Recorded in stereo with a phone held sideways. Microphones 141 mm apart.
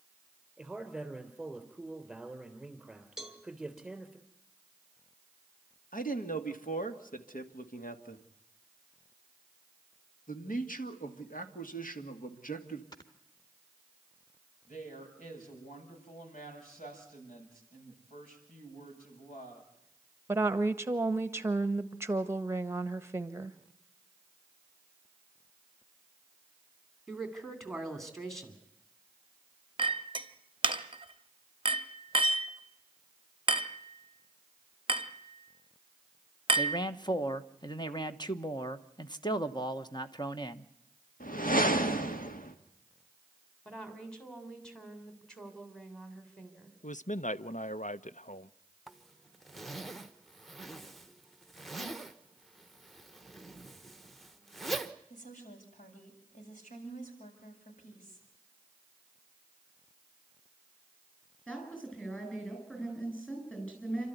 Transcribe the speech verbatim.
A hard veteran full of cool valor and ringcraft could give ten or fifteen. I didn't know before, said Tip, looking at them. The nature of the acquisition of objective... There is a wonderful amount of sustenance in the first few words of love. But Aunt Rachel only turned the betrothal ring on her finger. To recur to our illustration. They ran four, and then they ran two more, and still the ball was not thrown in. But Aunt Rachel only turned the betrothal ring on her finger. It was midnight when I arrived at home. The Socialist Party is a strenuous worker for peace. That was a pair I made up for him and sent them to the men.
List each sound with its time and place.
0.6 s a man speaking: centre (ahead or behind), 3.5 m
3.2 s a cowbell: centre (ahead or behind), 2 m
5.9 s a man speaking: 70° left (ahead or behind), 1.9 m
10.3 s a man speaking: 70° left (ahead or behind), 2 m
12.9 s snoring: 30° left (ahead or behind), 1.6 m
14.7 s a woman speaking: 65° left (ahead or behind), 7 m
20.3 s a woman speaking: 20° right (ahead or behind), 1.4 m
27.1 s a man speaking: centre (ahead or behind), 3 m
29.8 s a clink: 35° right (ahead or behind), 0.9 m
36.6 s a man speaking: 30° left (ahead or behind), 1.1 m
41.2 s a whoosh: 70° left (ahead or behind), 1.6 m
43.6 s a woman speaking: 5° left (ahead or behind), 3 m
46.8 s a man speaking: 60° left (ahead or behind), 0.6 m
48.9 s a zipper: centre (ahead or behind), 1.2 m
55.1 s a woman speaking: 65° left (ahead or behind), 7.5 m
61.5 s a woman speaking: 10° left (ahead or behind), 8.5 m